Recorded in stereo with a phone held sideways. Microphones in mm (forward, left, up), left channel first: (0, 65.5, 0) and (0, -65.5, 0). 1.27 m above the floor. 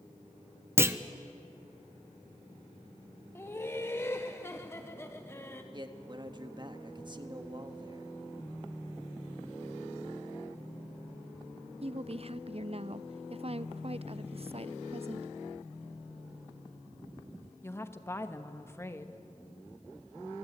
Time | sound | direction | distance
0.8 | a clunk | 20° right (ahead or behind) | 0.9 m
3.4 | laughter | 20° left (ahead or behind) | 0.8 m
5.7 | a man speaking | 35° right (ahead or behind) | 1.5 m
11.8 | a woman speaking | 50° right (ahead or behind) | 0.7 m
17.6 | a woman speaking | 20° left (ahead or behind) | 1.3 m